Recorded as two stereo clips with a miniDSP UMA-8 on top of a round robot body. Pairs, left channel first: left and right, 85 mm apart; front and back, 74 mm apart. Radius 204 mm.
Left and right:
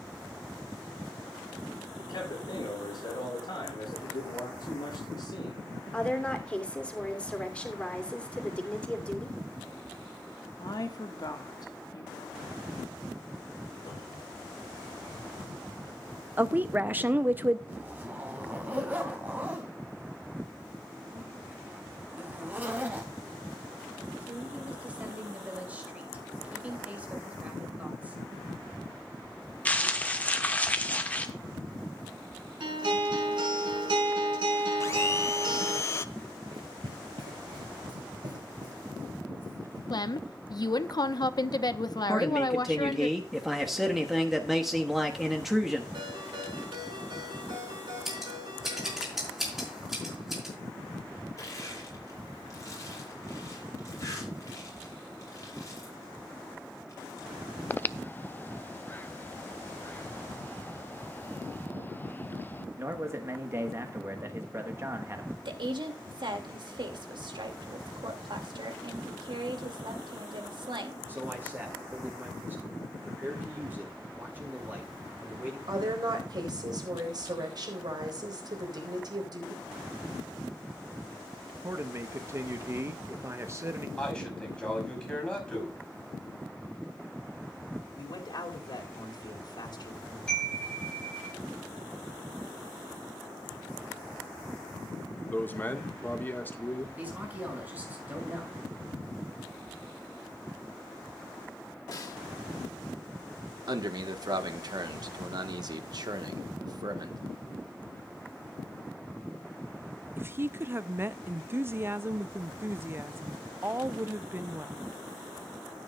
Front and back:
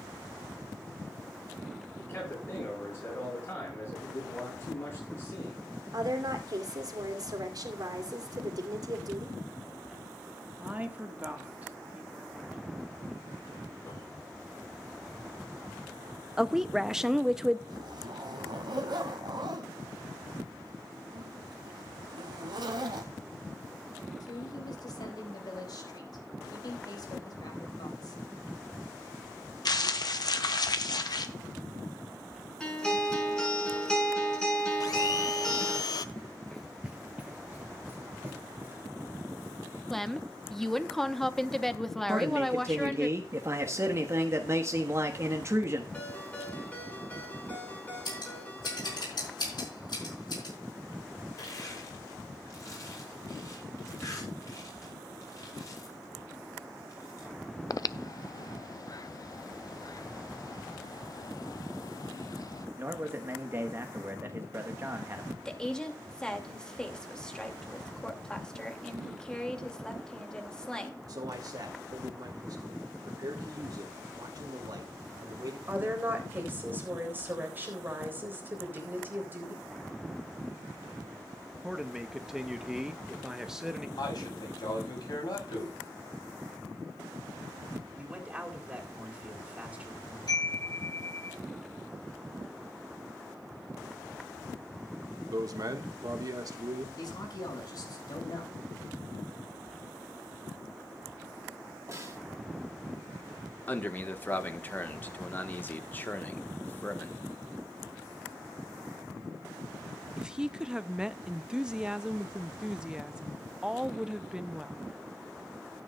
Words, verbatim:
He kept a thing over his head all the time, as if he didn't want too much to be seen. Are there not cases where insurrection rises to the dignity of duty? I forgot. A wheat ration, which would... Clem, you and Con hop into bed with Larry while I wash your under... Pardon me, if I have said anything that may seem like an intrusion. Nor was it many days afterward that his brother John had him. The agent said his face was striped with court plaster, and he carried his left hand in a sling. So I sat, holding my pistol, prepared to use it, watching the light, and waiting. Are there not cases where insurrection rises to the dignity of duty? Pardon me, continued he, if I have said any... I should think jolly good care not to. We went out of that cornfield faster. Those men? Bobby asked Willie. These archaeologists don't know. Under me, the throbbing turned to an uneasy churning ferment. If he could have met enthusiasm with enthusiasm, all would have been well.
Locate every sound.
2.0 s a man speaking: 50° left, 9.5 m
5.9 s a woman speaking: 165° left, 2.5 m
10.6 s a woman speaking: 115° left, 1.6 m
13.9 s a cupboard door: 50° left, 8 m
16.4 s a woman speaking: 105° right, 0.8 m
17.7 s a zipper: 160° right, 0.7 m
24.2 s a woman speaking: 20° right, 4 m
29.6 s crumpling: 15° left, 1.3 m
32.6 s a guitar: 80° right, 5.5 m
34.8 s a blender: 30° left, 0.6 m
36.1 s running footsteps: 25° left, 0.5 m; by 39.8 s 120° right, 3.5 m
39.9 s a woman speaking: 85° left, 1.1 m
42.1 s a man speaking: 175° right, 1.4 m
45.9 s a ringtone: 70° right, 6 m
48.0 s scissors: 5° right, 5 m
51.4 s crushing: 40° left, 7 m
57.7 s breathing: 25° left, 0.5 m
62.8 s a man speaking: 135° right, 1.4 m
65.5 s a woman speaking: 80° right, 2.5 m
71.1 s a man speaking: 155° right, 2.5 m
75.7 s a woman speaking: 120° right, 3.5 m
81.6 s a man speaking: 105° right, 1.1 m
84.0 s a man speaking: 10° left, 5.5 m
88.0 s a man speaking: 105° left, 3 m
90.3 s a chime: 10° left, 10 m
95.3 s a man speaking: 155° left, 1.6 m
97.0 s a man speaking: 20° right, 6.5 m
101.9 s a snare drum: 130° left, 2 m
103.7 s a man speaking: 65° right, 1.5 m
110.2 s a woman speaking: 110° right, 0.7 m